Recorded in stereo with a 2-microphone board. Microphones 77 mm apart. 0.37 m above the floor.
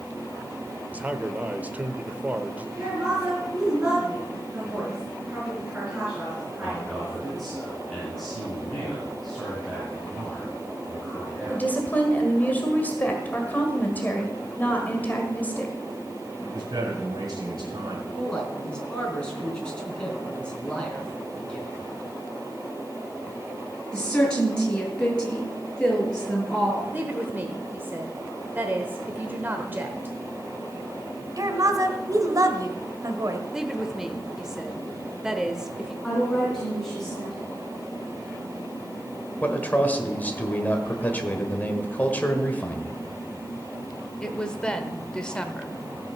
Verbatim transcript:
It's hybridized too, to the far. Grandmother, we love the voice. Probably Kartasha. I know it's uh, and some man started back in the arm. Discipline and mutual respect are complementary, not antagonistic. It's better than wasting its time. Hold up, this arborist creature's too difficult as a liar from the beginning. The certainty of good tea fills them all. Leave it with me, he said. That is, if you do not object. Paramaza, we love you. My boy, leave it with me, he said. That is, if you... I will write to you, she said. What atrocities do we not perpetuate in the name of culture and refinement? It was then December.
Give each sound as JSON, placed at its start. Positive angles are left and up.
{"t": 0.9, "sound": "a man speaking", "side_deg": -20, "distance_m": 0.8}
{"t": 2.8, "sound": "a woman speaking", "side_deg": -25, "distance_m": 5.0}
{"t": 6.6, "sound": "a man speaking", "side_deg": 5, "distance_m": 4.5}
{"t": 11.5, "sound": "a woman speaking", "side_deg": 20, "distance_m": 1.8}
{"t": 16.4, "sound": "a man speaking", "side_deg": -50, "distance_m": 2.5}
{"t": 18.1, "sound": "a man speaking", "side_deg": 10, "distance_m": 4.0}
{"t": 23.9, "sound": "a woman speaking", "side_deg": 10, "distance_m": 6.0}
{"t": 26.9, "sound": "a woman speaking", "side_deg": -25, "distance_m": 1.0}
{"t": 31.4, "sound": "a woman speaking", "side_deg": -45, "distance_m": 1.5}
{"t": 33.5, "sound": "a woman speaking", "side_deg": -10, "distance_m": 1.0}
{"t": 36.0, "sound": "a woman speaking", "side_deg": 5, "distance_m": 3.5}
{"t": 39.4, "sound": "a man speaking", "side_deg": 20, "distance_m": 1.5}
{"t": 44.2, "sound": "a woman speaking", "side_deg": 10, "distance_m": 1.1}